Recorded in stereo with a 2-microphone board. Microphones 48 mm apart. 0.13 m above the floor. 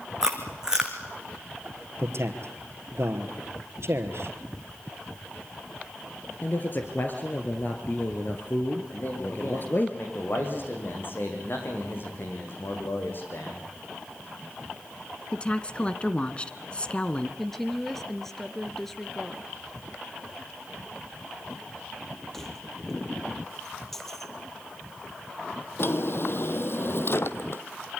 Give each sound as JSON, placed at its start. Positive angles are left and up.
{"t": 0.2, "sound": "chewing", "side_deg": -15, "distance_m": 3.0}
{"t": 2.0, "sound": "a man speaking", "side_deg": -60, "distance_m": 2.5}
{"t": 6.4, "sound": "a man speaking", "side_deg": 45, "distance_m": 2.5}
{"t": 8.9, "sound": "a man speaking", "side_deg": 45, "distance_m": 6.5}
{"t": 15.3, "sound": "a woman speaking", "side_deg": 25, "distance_m": 1.1}
{"t": 17.4, "sound": "a woman speaking", "side_deg": 5, "distance_m": 2.0}
{"t": 22.3, "sound": "keys jangling", "side_deg": 5, "distance_m": 2.5}
{"t": 25.8, "sound": "a drawer", "side_deg": 55, "distance_m": 1.1}